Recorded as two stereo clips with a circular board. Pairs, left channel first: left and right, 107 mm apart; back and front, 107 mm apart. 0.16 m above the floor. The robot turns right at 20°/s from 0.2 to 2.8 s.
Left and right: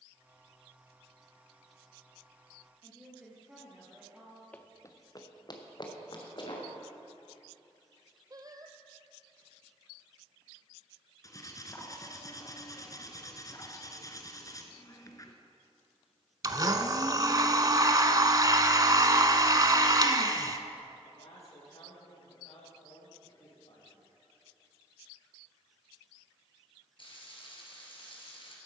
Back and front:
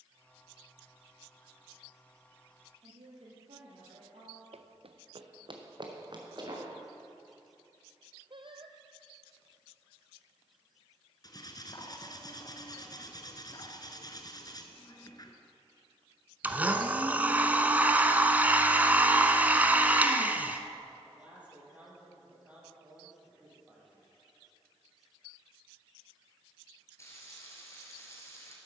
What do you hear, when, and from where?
2.8 s a woman speaking: 10° right, 3.5 m
4.5 s running footsteps: 15° left, 0.9 m; by 6.7 s 45° left, 4 m
8.3 s singing: 35° right, 0.9 m
11.2 s cutlery clinking: 140° left, 1.3 m
16.4 s a blender: 65° right, 0.8 m
21.0 s a man speaking: 75° left, 5.5 m
27.0 s frying: 120° left, 3 m